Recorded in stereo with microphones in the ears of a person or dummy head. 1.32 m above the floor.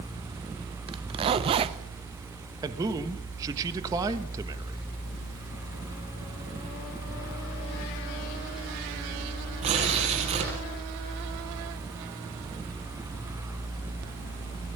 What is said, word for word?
And whom should she decline to marry?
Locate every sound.
0.9 s a zipper: 30° right (ahead or behind), 1.0 m
2.6 s a man speaking: 15° right (ahead or behind), 1.4 m
9.6 s tearing paper: 35° right (ahead or behind), 9.5 m